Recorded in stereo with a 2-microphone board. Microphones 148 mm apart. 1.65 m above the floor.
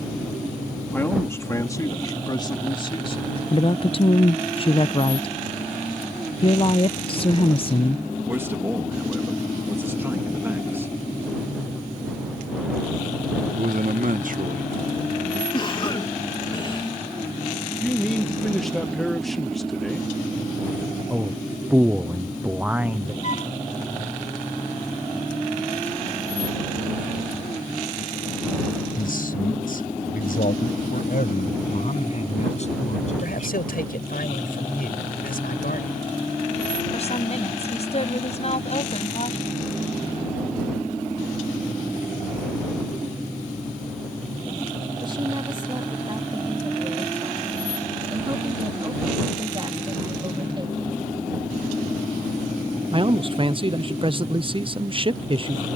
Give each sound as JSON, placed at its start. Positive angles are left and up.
{"t": 0.9, "sound": "a man speaking", "side_deg": 15}
{"t": 3.5, "sound": "a woman speaking", "side_deg": 40}
{"t": 8.3, "sound": "a man speaking", "side_deg": -15}
{"t": 13.6, "sound": "a man speaking", "side_deg": -65}
{"t": 15.5, "sound": "a cough", "side_deg": 30}
{"t": 17.8, "sound": "a man speaking", "side_deg": 0}
{"t": 21.1, "sound": "a man speaking", "side_deg": -10}
{"t": 23.2, "sound": "a flute", "side_deg": 50}
{"t": 29.0, "sound": "a man speaking", "side_deg": 70}
{"t": 31.7, "sound": "a man speaking", "side_deg": 50}
{"t": 33.2, "sound": "a man speaking", "side_deg": 75}
{"t": 36.9, "sound": "a woman speaking", "side_deg": 45}
{"t": 45.0, "sound": "a woman speaking", "side_deg": -35}
{"t": 52.9, "sound": "a man speaking", "side_deg": -35}